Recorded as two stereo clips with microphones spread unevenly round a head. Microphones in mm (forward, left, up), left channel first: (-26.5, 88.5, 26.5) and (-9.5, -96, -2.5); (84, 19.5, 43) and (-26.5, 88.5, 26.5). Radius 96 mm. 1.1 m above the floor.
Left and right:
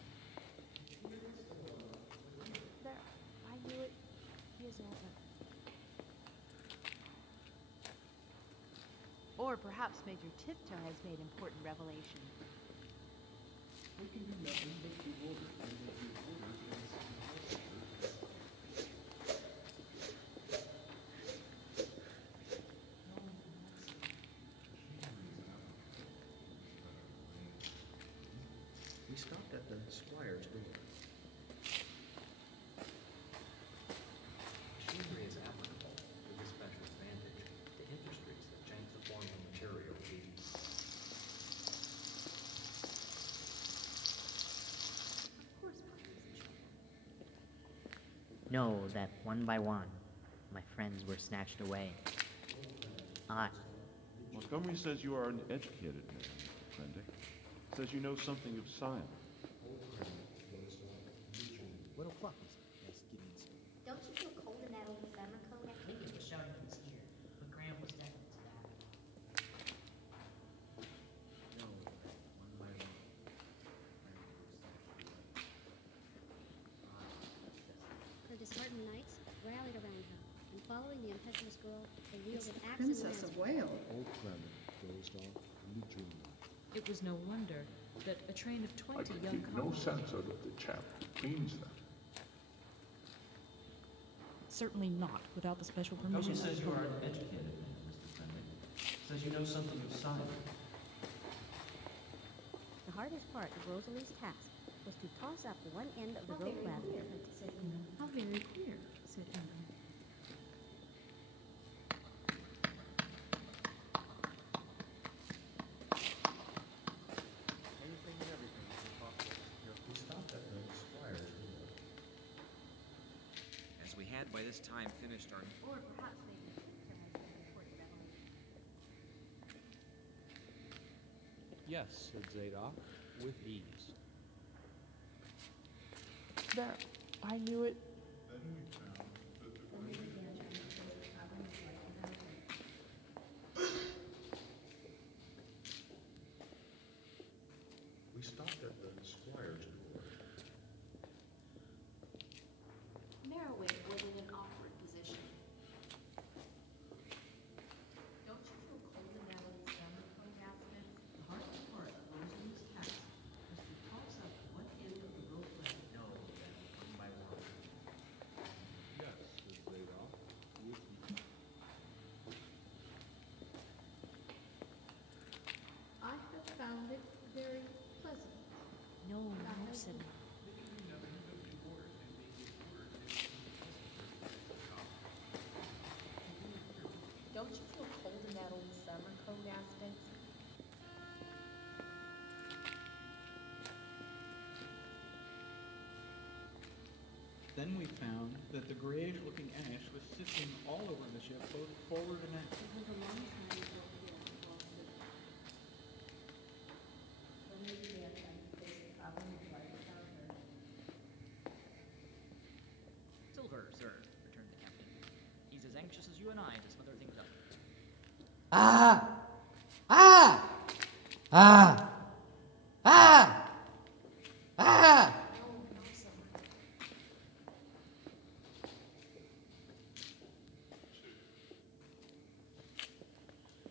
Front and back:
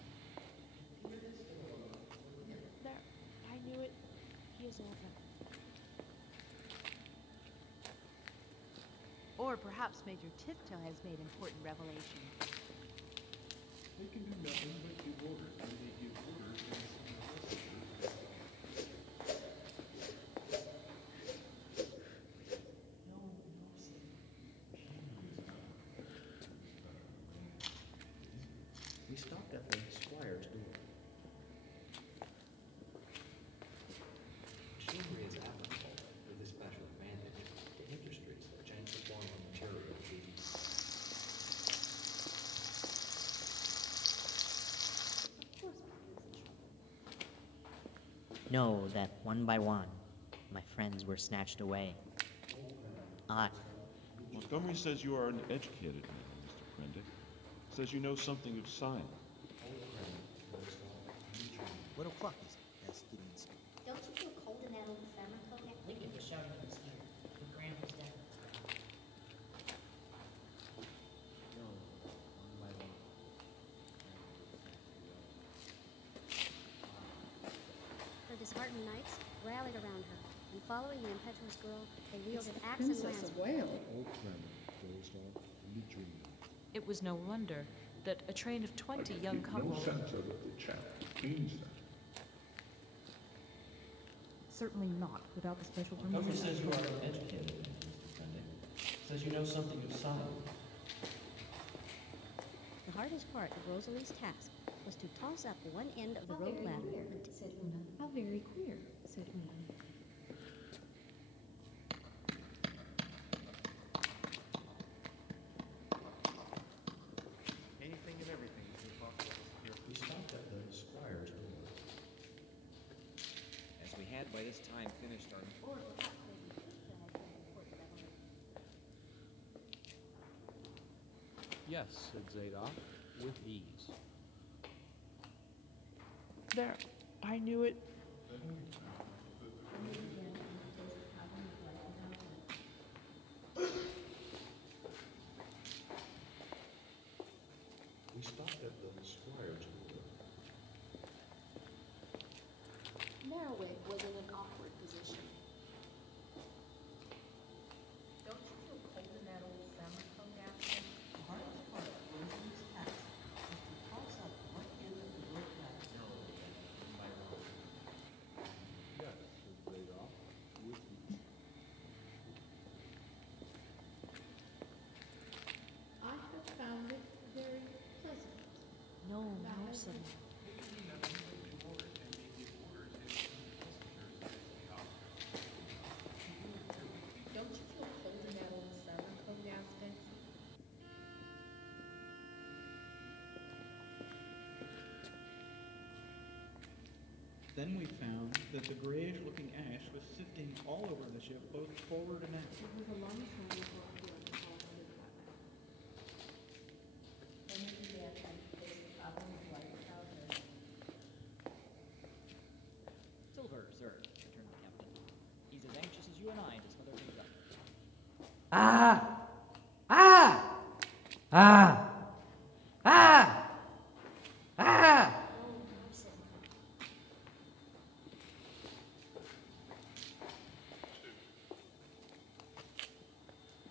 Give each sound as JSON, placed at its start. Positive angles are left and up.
{"t": 0.8, "sound": "a man speaking", "azimuth_deg": 130, "distance_m": 8.0}
{"t": 2.8, "sound": "a woman speaking", "azimuth_deg": -25, "distance_m": 0.7}
{"t": 9.4, "sound": "a woman speaking", "azimuth_deg": -140, "distance_m": 0.6}
{"t": 14.0, "sound": "a man speaking", "azimuth_deg": -20, "distance_m": 2.5}
{"t": 17.4, "sound": "a whoosh", "azimuth_deg": -55, "distance_m": 1.4}
{"t": 23.0, "sound": "a woman speaking", "azimuth_deg": 125, "distance_m": 5.5}
{"t": 24.7, "sound": "a man speaking", "azimuth_deg": -35, "distance_m": 7.0}
{"t": 27.6, "sound": "a zipper", "azimuth_deg": 50, "distance_m": 3.0}
{"t": 29.1, "sound": "a man speaking", "azimuth_deg": -70, "distance_m": 2.5}
{"t": 34.8, "sound": "a man speaking", "azimuth_deg": 120, "distance_m": 4.5}
{"t": 40.4, "sound": "frying", "azimuth_deg": 25, "distance_m": 0.8}
{"t": 45.4, "sound": "a woman speaking", "azimuth_deg": -80, "distance_m": 3.5}
{"t": 48.5, "sound": "a man speaking", "azimuth_deg": 15, "distance_m": 0.7}
{"t": 52.5, "sound": "a man speaking", "azimuth_deg": 120, "distance_m": 9.5}
{"t": 54.3, "sound": "a man speaking", "azimuth_deg": 0, "distance_m": 1.2}
{"t": 59.6, "sound": "a man speaking", "azimuth_deg": 65, "distance_m": 9.5}
{"t": 62.0, "sound": "a man speaking", "azimuth_deg": 30, "distance_m": 0.7}
{"t": 63.9, "sound": "a woman speaking", "azimuth_deg": 0, "distance_m": 4.0}
{"t": 65.8, "sound": "a man speaking", "azimuth_deg": 110, "distance_m": 6.0}
{"t": 71.5, "sound": "a man speaking", "azimuth_deg": -95, "distance_m": 2.5}
{"t": 78.3, "sound": "a woman speaking", "azimuth_deg": 40, "distance_m": 0.9}
{"t": 82.3, "sound": "a woman speaking", "azimuth_deg": -70, "distance_m": 2.0}
{"t": 83.9, "sound": "a man speaking", "azimuth_deg": 165, "distance_m": 1.0}
{"t": 86.7, "sound": "a woman speaking", "azimuth_deg": 60, "distance_m": 1.2}
{"t": 89.0, "sound": "a man speaking", "azimuth_deg": 160, "distance_m": 2.0}
{"t": 94.5, "sound": "a woman speaking", "azimuth_deg": -140, "distance_m": 0.5}
{"t": 96.0, "sound": "a man speaking", "azimuth_deg": 120, "distance_m": 5.5}
{"t": 102.9, "sound": "a woman speaking", "azimuth_deg": -10, "distance_m": 0.7}
{"t": 106.3, "sound": "a woman speaking", "azimuth_deg": 10, "distance_m": 6.0}
{"t": 108.0, "sound": "a woman speaking", "azimuth_deg": -75, "distance_m": 1.5}
{"t": 111.9, "sound": "a clap", "azimuth_deg": -165, "distance_m": 1.1}
{"t": 117.8, "sound": "a man speaking", "azimuth_deg": -15, "distance_m": 1.3}
{"t": 119.8, "sound": "a man speaking", "azimuth_deg": -10, "distance_m": 5.0}
{"t": 123.8, "sound": "a man speaking", "azimuth_deg": -85, "distance_m": 0.8}
{"t": 125.6, "sound": "a woman speaking", "azimuth_deg": -95, "distance_m": 1.9}
{"t": 131.7, "sound": "a man speaking", "azimuth_deg": -65, "distance_m": 0.7}
{"t": 136.5, "sound": "a woman speaking", "azimuth_deg": -30, "distance_m": 0.6}
{"t": 138.3, "sound": "a man speaking", "azimuth_deg": 10, "distance_m": 7.5}
{"t": 139.7, "sound": "a woman speaking", "azimuth_deg": -30, "distance_m": 7.5}
{"t": 143.6, "sound": "a sneeze", "azimuth_deg": -95, "distance_m": 3.0}
{"t": 148.1, "sound": "a man speaking", "azimuth_deg": 120, "distance_m": 3.5}
{"t": 153.2, "sound": "a woman speaking", "azimuth_deg": 90, "distance_m": 2.5}
{"t": 158.2, "sound": "a woman speaking", "azimuth_deg": 70, "distance_m": 6.5}
{"t": 161.2, "sound": "a woman speaking", "azimuth_deg": 80, "distance_m": 7.5}
{"t": 165.9, "sound": "a man speaking", "azimuth_deg": 120, "distance_m": 6.0}
{"t": 168.9, "sound": "a man speaking", "azimuth_deg": -105, "distance_m": 1.5}
{"t": 171.1, "sound": "a snare drum", "azimuth_deg": -10, "distance_m": 0.6}
{"t": 176.0, "sound": "a woman speaking", "azimuth_deg": 135, "distance_m": 2.5}
{"t": 179.0, "sound": "a woman speaking", "azimuth_deg": 135, "distance_m": 0.9}
{"t": 180.4, "sound": "a man speaking", "azimuth_deg": 70, "distance_m": 7.5}
{"t": 187.3, "sound": "a woman speaking", "azimuth_deg": 160, "distance_m": 3.0}
{"t": 190.8, "sound": "a violin", "azimuth_deg": 140, "distance_m": 3.0}
{"t": 197.6, "sound": "a man speaking", "azimuth_deg": 150, "distance_m": 1.8}
{"t": 202.6, "sound": "a woman speaking", "azimuth_deg": -50, "distance_m": 2.5}
{"t": 207.5, "sound": "a woman speaking", "azimuth_deg": 20, "distance_m": 8.5}
{"t": 213.3, "sound": "a man speaking", "azimuth_deg": -80, "distance_m": 1.1}
{"t": 218.5, "sound": "a scream", "azimuth_deg": -140, "distance_m": 0.9}
{"t": 225.3, "sound": "a woman speaking", "azimuth_deg": 110, "distance_m": 4.5}
{"t": 230.9, "sound": "a man speaking", "azimuth_deg": 45, "distance_m": 3.0}